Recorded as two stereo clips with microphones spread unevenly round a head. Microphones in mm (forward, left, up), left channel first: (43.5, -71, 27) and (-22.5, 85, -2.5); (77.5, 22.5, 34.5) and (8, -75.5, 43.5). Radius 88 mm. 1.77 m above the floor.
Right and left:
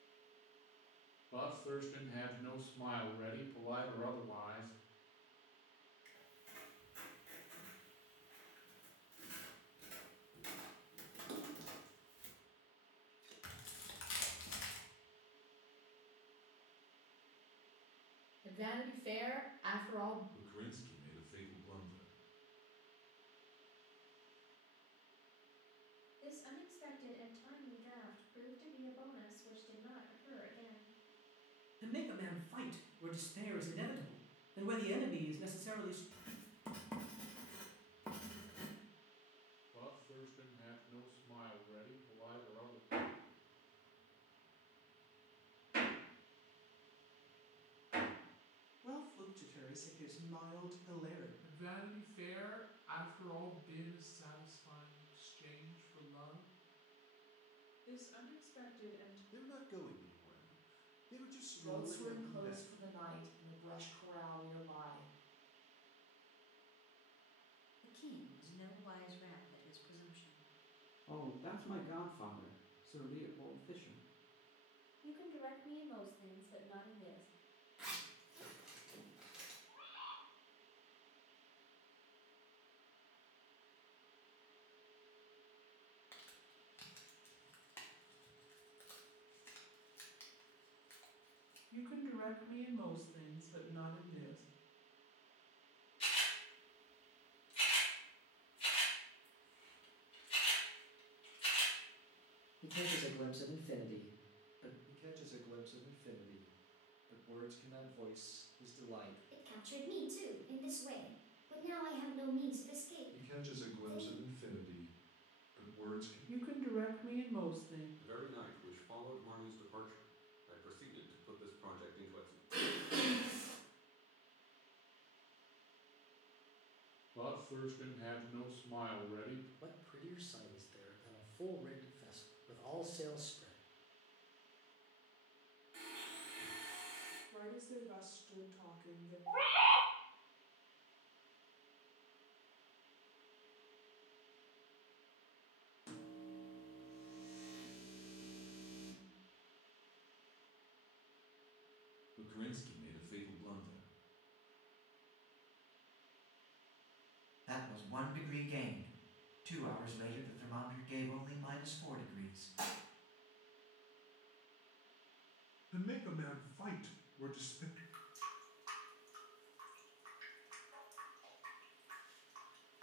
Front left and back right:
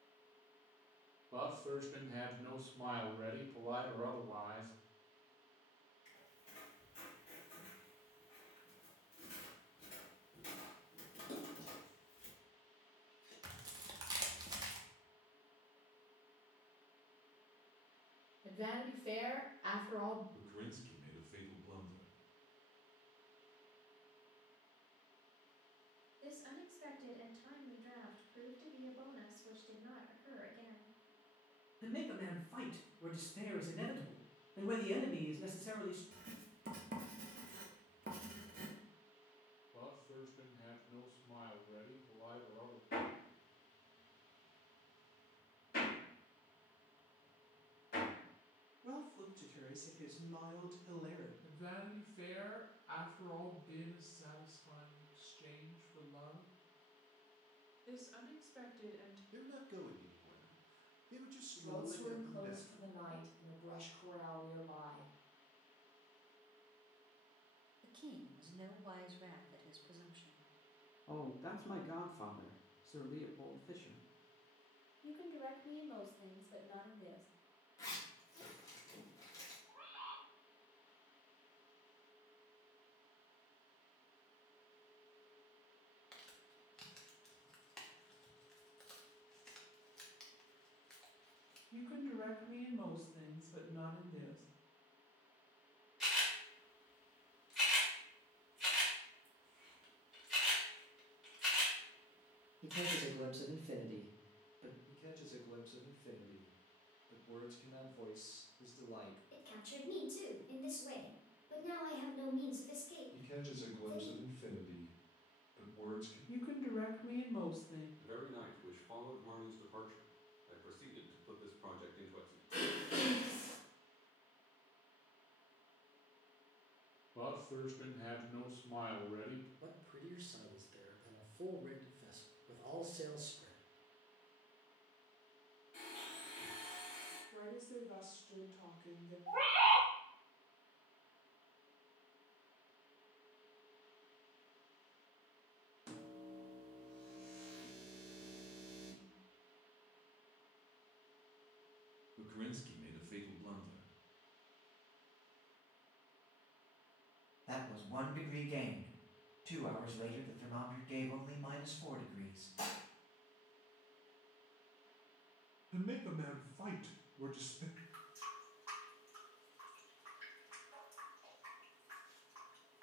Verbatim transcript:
But Thurston had no smile ready, polite or otherwise. Is that to be fair? After all, Kerensky made a fatal blunder. This unexpected and timely draft proved to be a bonus which did not occur again. And make a man fight where despair is inevitable, and where the enemy is necessarily... But Thurston had no smile ready, polite or otherwise. Ralph looked at her as if his mild hilarity. Is that to be fair? After all, been a satisfying exchange for love? This unexpected and... They're not going anywhere. They were just... Boats were enclosed for the night in a brush corral nearby. The king was no wise rat at his presumption. Oh, that's my godfather, Sir Leopold Fisher. You can direct me in most things, but not in this. You can direct me in most things, but not in this. He catches a glimpse of infinity, but he catches a glimpse of infinity, but words cannot voice his delight. It captured me too, in this way, but now I have no means of escape. He catches a glimpse of infinity, but words can... You can direct me in most things. The very night which followed Marnie's departure, I proceeded to put this project into execution. But Thurston had no smile ready. What prettier sight is there than a full-rigged vessel with all sails spread? Right as they thus stood talking, the... Kerensky made a fatal blunder. That was one degree gained. Two hours later, the thermometer gave only minus four degrees. To make a man fight were despair.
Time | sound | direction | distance
1.3 | a man speaking | 70° right | 1.0 m
6.0 | a squeak | 95° left | 1.5 m
11.3 | a splash | 95° left | 0.6 m
13.4 | tearing paper | 65° right | 0.7 m
18.4 | a woman speaking | straight behind | 0.8 m
20.3 | a man speaking | 130° right | 1.0 m
26.2 | a woman speaking | 135° right | 1.3 m
31.8 | a man speaking | 135° left | 0.7 m
36.1 | writing | 150° right | 0.5 m
39.7 | a man speaking | straight ahead | 0.8 m
42.9 | hammering | 70° left | 0.9 m
48.8 | a woman speaking | 150° right | 1.0 m
51.4 | a woman speaking | 115° left | 1.5 m
57.9 | a woman speaking | 40° right | 0.9 m
59.3 | a man speaking | 135° right | 0.5 m
61.5 | a woman speaking | 100° left | 1.0 m
67.8 | a woman speaking | 75° right | 0.8 m
71.1 | a man speaking | 10° right | 0.6 m
75.0 | a woman speaking | 5° right | 0.9 m
77.8 | a zipper | 10° left | 0.8 m
79.7 | a bird | 75° right | 1.4 m
86.1 | crumpling | 35° right | 0.6 m
91.7 | a woman speaking | 125° left | 1.2 m
96.0 | a camera shutter | 45° right | 1.1 m
102.6 | a man speaking | 90° right | 0.7 m
104.9 | a man speaking | 60° left | 0.9 m
109.3 | a woman speaking | 60° left | 1.3 m
113.1 | a man speaking | 105° left | 1.3 m
116.3 | a woman speaking | 25° left | 0.5 m
118.0 | a man speaking | straight behind | 0.8 m
122.5 | throat clearing | 50° left | 1.4 m
127.2 | a man speaking | 15° right | 0.6 m
129.6 | a man speaking | 160° right | 0.6 m
135.7 | a blender | 55° left | 1.8 m
137.3 | a woman speaking | 70° left | 1.3 m
139.3 | a bird | 150° right | 1.0 m
145.9 | a microwave | 105° right | 1.0 m
152.2 | a man speaking | 125° right | 0.7 m
157.5 | a man speaking | 110° left | 1.4 m
162.6 | dishes clattering | 50° left | 1.7 m
165.7 | a man speaking | 85° right | 0.5 m
167.8 | a running tap | straight behind | 0.8 m